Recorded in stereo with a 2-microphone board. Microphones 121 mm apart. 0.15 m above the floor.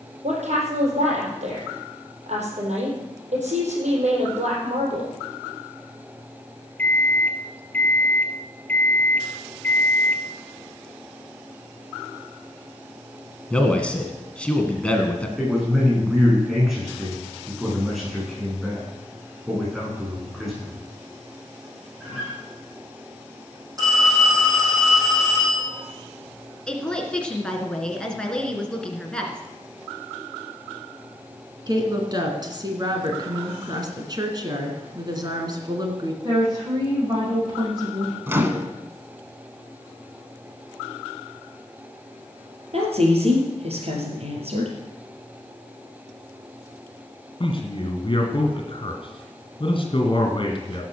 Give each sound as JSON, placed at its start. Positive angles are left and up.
{"t": 0.2, "sound": "a woman speaking", "side_deg": -70, "distance_m": 4.5}
{"t": 6.8, "sound": "a microwave", "side_deg": 15, "distance_m": 0.8}
{"t": 13.5, "sound": "a man speaking", "side_deg": 10, "distance_m": 1.7}
{"t": 15.4, "sound": "a man speaking", "side_deg": -5, "distance_m": 8.0}
{"t": 22.0, "sound": "a guitar", "side_deg": -10, "distance_m": 8.0}
{"t": 23.8, "sound": "a phone ringing", "side_deg": -30, "distance_m": 5.5}
{"t": 26.7, "sound": "a woman speaking", "side_deg": 10, "distance_m": 2.0}
{"t": 31.7, "sound": "a woman speaking", "side_deg": -35, "distance_m": 1.9}
{"t": 36.2, "sound": "a woman speaking", "side_deg": -35, "distance_m": 7.0}
{"t": 38.3, "sound": "a microwave", "side_deg": -20, "distance_m": 1.0}
{"t": 42.7, "sound": "a woman speaking", "side_deg": -60, "distance_m": 3.5}
{"t": 47.4, "sound": "a man speaking", "side_deg": 45, "distance_m": 2.0}